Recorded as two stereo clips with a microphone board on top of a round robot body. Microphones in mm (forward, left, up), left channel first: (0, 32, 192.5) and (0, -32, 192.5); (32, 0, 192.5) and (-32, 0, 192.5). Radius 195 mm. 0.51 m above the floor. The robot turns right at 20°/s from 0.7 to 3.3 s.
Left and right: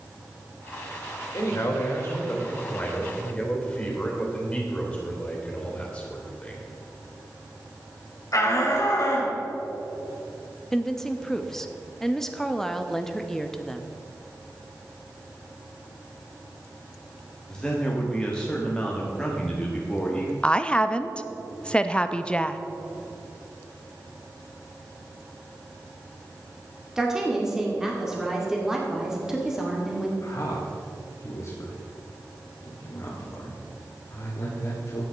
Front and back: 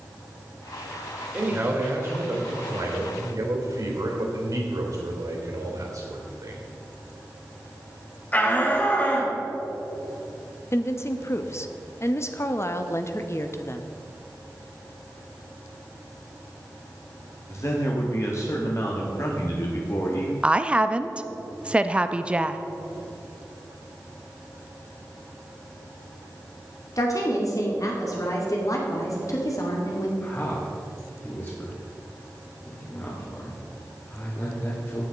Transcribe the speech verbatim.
Anyhow, the actual biblical climate and yellow fever and what the Negroes were like and all that sort of thing. Ah! Convincing proofs, and Miss Carlyle lent her ear to them. Then there would be a certain amount of grunting to do before he... I haven't, said Happy Jack. D'Artagnan, seeing Athos rise, did likewise, took his arm and went... Ah, he whispered. Not far. I like that, Phil.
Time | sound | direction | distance
1.3 | a man speaking | 125° left | 3 m
8.3 | a shout | 60° left | 3.5 m
10.7 | a woman speaking | 5° left | 1.1 m
17.5 | a man speaking | 15° left | 1.7 m
20.4 | a woman speaking | 135° left | 0.8 m
27.0 | a woman speaking | 10° right | 2.5 m
30.2 | a man speaking | 55° left | 2 m